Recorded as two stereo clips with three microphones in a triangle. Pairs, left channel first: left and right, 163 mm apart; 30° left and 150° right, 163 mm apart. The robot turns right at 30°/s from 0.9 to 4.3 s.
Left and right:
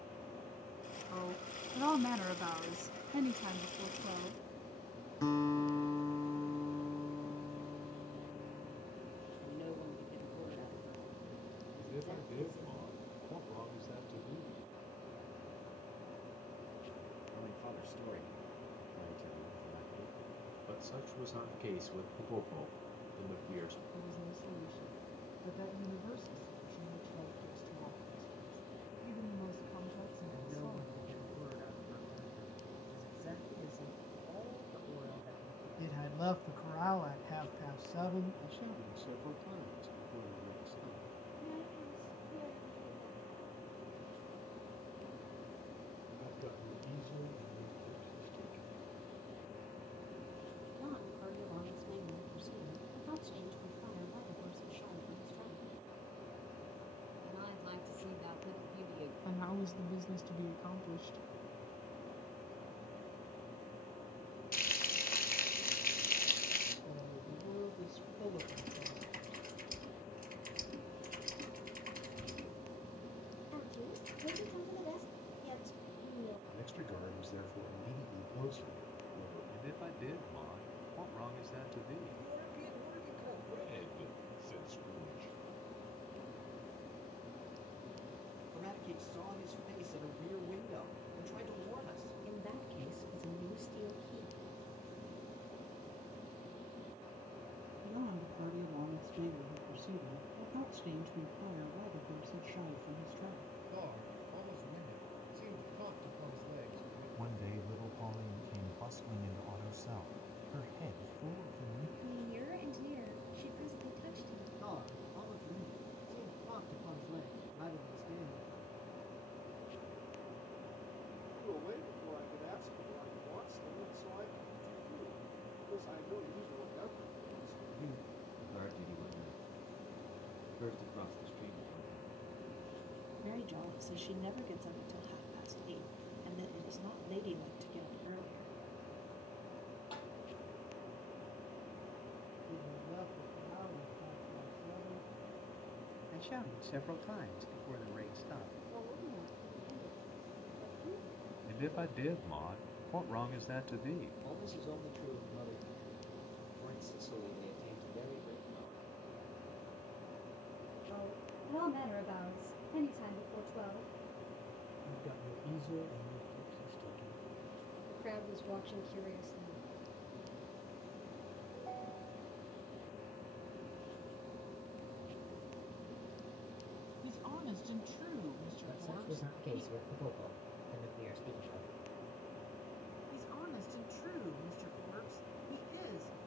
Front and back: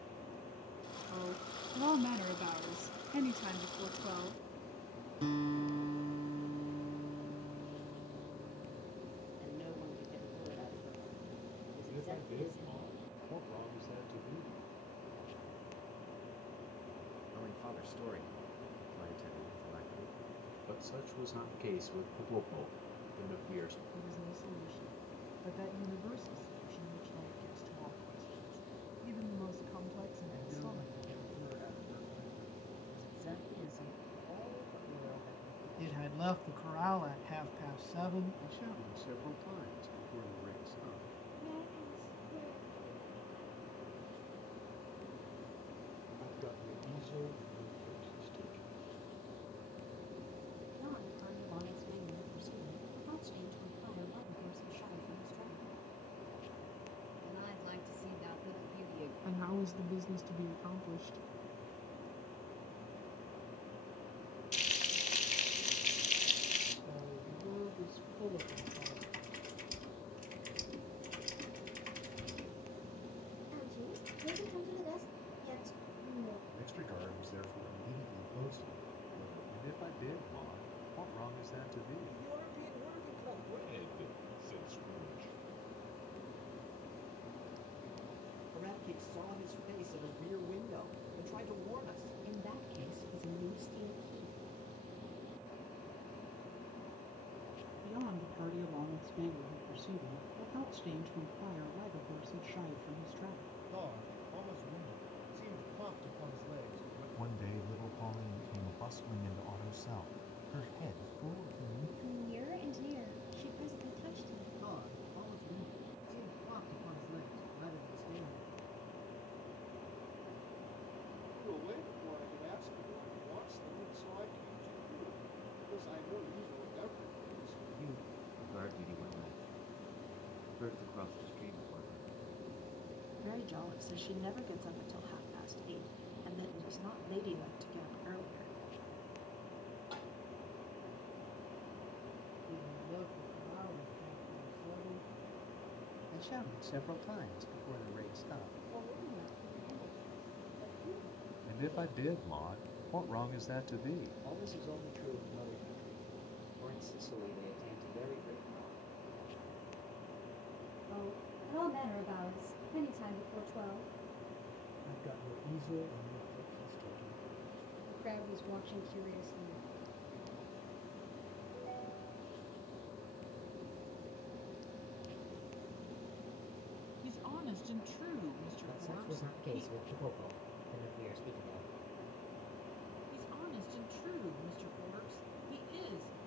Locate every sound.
1.1 s a woman speaking: 160° left, 1.6 m; by 4.4 s 105° right, 1.6 m
5.2 s a guitar: 160° left, 3.5 m
9.4 s a woman speaking: 125° left, 5 m
11.8 s a man speaking: 170° left, 5 m
17.3 s a man speaking: 115° left, 2.5 m
20.7 s a man speaking: 165° right, 5.5 m
23.9 s a woman speaking: 125° left, 1.3 m
30.3 s a woman speaking: 175° right, 9 m
35.8 s a man speaking: 130° left, 1.8 m
38.4 s a man speaking: 110° right, 1.5 m
41.4 s a woman speaking: 170° left, 6 m
46.2 s a man speaking: 120° left, 4.5 m
50.7 s a woman speaking: 175° right, 5.5 m
57.2 s a woman speaking: 135° right, 3 m
59.2 s a woman speaking: 150° left, 1.7 m
64.5 s frying: 70° left, 1.7 m
66.8 s a woman speaking: 135° left, 5 m
68.3 s typing on a keyboard: 120° right, 4 m
73.5 s a woman speaking: 140° left, 6 m
76.5 s a man speaking: 135° left, 8 m
79.5 s a man speaking: 10° right, 1.1 m
82.1 s a man speaking: 110° right, 4 m
83.5 s a man speaking: straight behind, 6 m
88.5 s a man speaking: 175° right, 6.5 m
92.2 s a woman speaking: 175° left, 4.5 m
97.8 s a woman speaking: 115° right, 2.5 m
103.7 s a man speaking: 105° right, 3 m
107.2 s a man speaking: 35° right, 1.6 m
112.0 s a woman speaking: 105° right, 4 m
114.6 s a man speaking: 170° right, 8 m
121.1 s a man speaking: 165° left, 8 m
127.7 s a man speaking: 135° left, 1.6 m
133.2 s a woman speaking: 105° right, 2 m
139.9 s tapping: 150° left, 7 m
142.5 s a man speaking: 175° left, 5 m
146.1 s a man speaking: 20° left, 1.2 m
148.7 s a woman speaking: 170° right, 6 m
151.5 s a man speaking: 30° left, 1.0 m
154.2 s a man speaking: 140° left, 7.5 m
160.9 s a woman speaking: 140° left, 6 m
164.8 s a man speaking: 140° left, 4 m
167.9 s a woman speaking: straight behind, 4.5 m
171.5 s a ringtone: straight behind, 5.5 m
177.0 s a woman speaking: 130° right, 1.7 m
178.7 s a man speaking: 175° right, 5.5 m
183.1 s a woman speaking: 160° left, 2 m